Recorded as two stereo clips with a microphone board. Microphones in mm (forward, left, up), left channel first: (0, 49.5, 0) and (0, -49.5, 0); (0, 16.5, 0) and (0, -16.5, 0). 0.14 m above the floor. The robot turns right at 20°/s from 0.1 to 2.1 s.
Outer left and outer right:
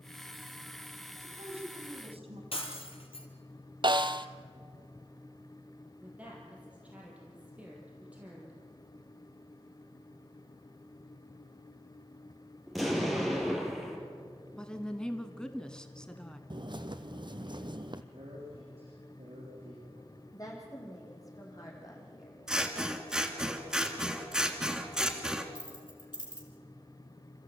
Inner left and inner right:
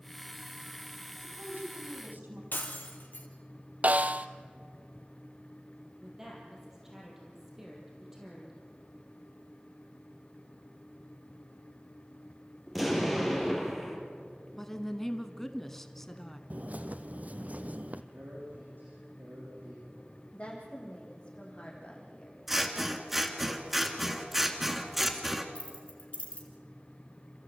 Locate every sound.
1.2 s a woman speaking: 65° right (ahead or behind), 5 m; by 2.4 s 75° right (ahead or behind), 5 m
2.5 s breaking glass: 65° left (ahead or behind), 2.5 m
3.8 s a snare drum: 50° right (ahead or behind), 0.7 m
6.0 s a woman speaking: 15° right (ahead or behind), 4 m
12.7 s an explosion: centre (ahead or behind), 3.5 m
14.5 s a woman speaking: 5° left (ahead or behind), 1.1 m
16.5 s a bird: 50° right (ahead or behind), 1.0 m
18.1 s a man speaking: 70° right (ahead or behind), 6.5 m
20.3 s a woman speaking: 35° left (ahead or behind), 6 m
22.5 s scissors: 5° right (ahead or behind), 1.8 m
25.6 s keys jangling: 50° left (ahead or behind), 3.5 m